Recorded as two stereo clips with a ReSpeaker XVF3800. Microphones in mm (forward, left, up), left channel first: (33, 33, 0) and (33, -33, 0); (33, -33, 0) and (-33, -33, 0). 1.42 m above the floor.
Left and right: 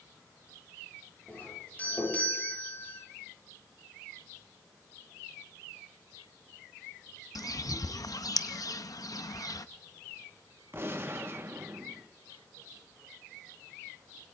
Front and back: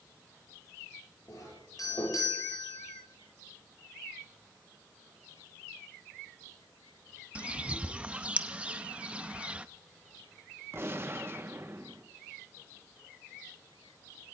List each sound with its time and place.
1.3 s a doorbell: 25° left, 9.5 m
7.3 s a bird: 110° left, 0.7 m
10.7 s a gunshot: 135° right, 1.3 m